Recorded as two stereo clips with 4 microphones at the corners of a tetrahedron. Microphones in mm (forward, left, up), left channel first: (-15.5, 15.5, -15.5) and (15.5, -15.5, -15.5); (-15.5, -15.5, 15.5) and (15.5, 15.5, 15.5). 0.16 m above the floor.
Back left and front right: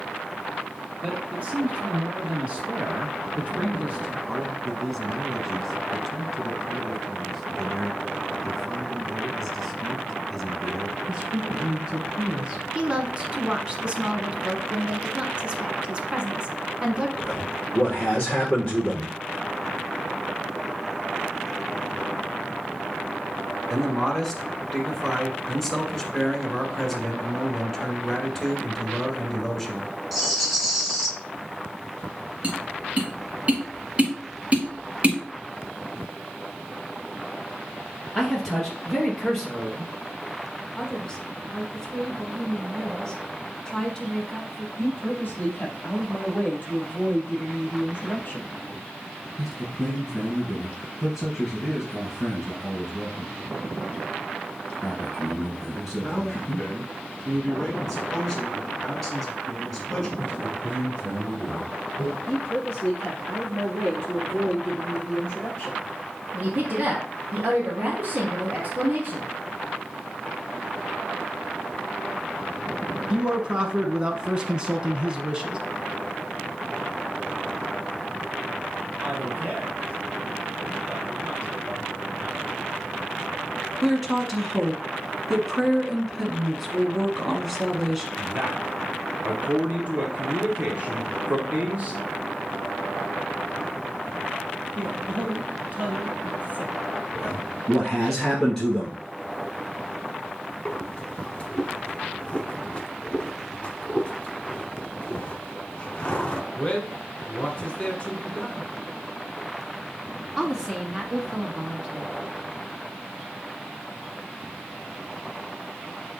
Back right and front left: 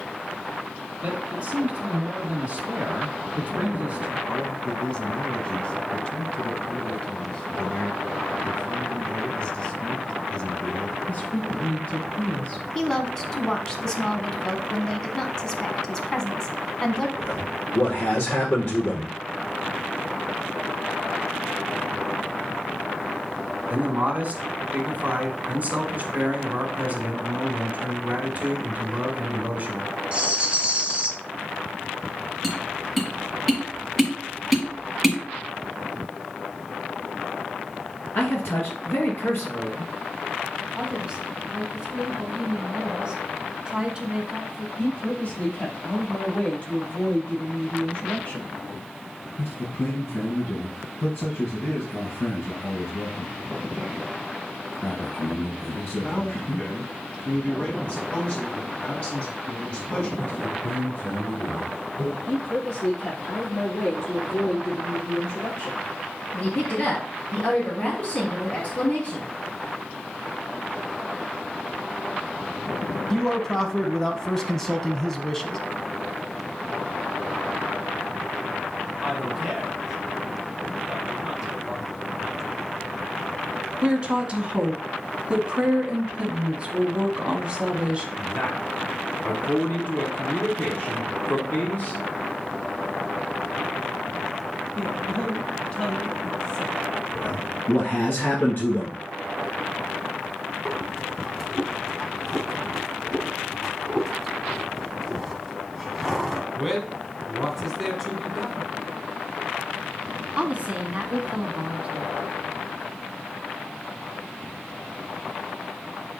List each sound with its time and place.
1.0 s a man speaking: 5° right, 1.4 m
4.3 s a man speaking: 140° right, 1.2 m
11.1 s a woman speaking: 105° right, 1.6 m
12.8 s a woman speaking: 75° right, 1.3 m
17.2 s a man speaking: 160° right, 5 m
23.7 s a man speaking: 50° left, 1.6 m
30.1 s a rattle: 35° left, 1.3 m
32.4 s tapping: 45° right, 1.9 m
38.1 s a man speaking: 145° right, 3.5 m
40.8 s a woman speaking: 85° left, 1.6 m
44.8 s a woman speaking: straight behind, 4 m
49.4 s a man speaking: 130° right, 4 m
56.0 s a man speaking: 150° right, 1.9 m
60.2 s a man speaking: 165° right, 3.5 m
62.2 s a woman speaking: 160° right, 5 m
66.3 s a woman speaking: 85° right, 2.5 m
73.1 s a man speaking: 65° right, 1.0 m
79.0 s a man speaking: 45° right, 2.5 m
83.8 s a woman speaking: 40° left, 1.2 m
88.2 s a man speaking: 95° right, 3 m
94.8 s a man speaking: 75° right, 1.9 m
97.2 s a man speaking: 145° right, 2.5 m
100.7 s breathing: 140° left, 1.4 m
106.6 s a man speaking: 130° left, 1.5 m
110.4 s a woman speaking: 20° left, 1.5 m